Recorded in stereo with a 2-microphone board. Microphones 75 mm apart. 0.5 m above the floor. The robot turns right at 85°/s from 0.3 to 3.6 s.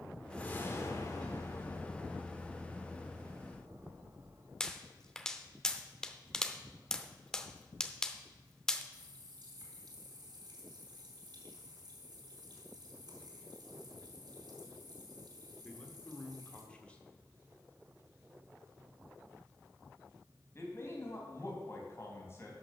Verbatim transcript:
They left the room cautiously. It may not look like common sense.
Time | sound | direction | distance
0.3 | a whoosh | 15° left | 1.4 m
4.6 | a pop | 10° left (ahead or behind) | 0.8 m
8.9 | a running tap | 65° right (ahead or behind) | 2.5 m
15.6 | a man speaking | 15° left (ahead or behind) | 1.4 m
20.6 | a man speaking | 35° left (ahead or behind) | 3 m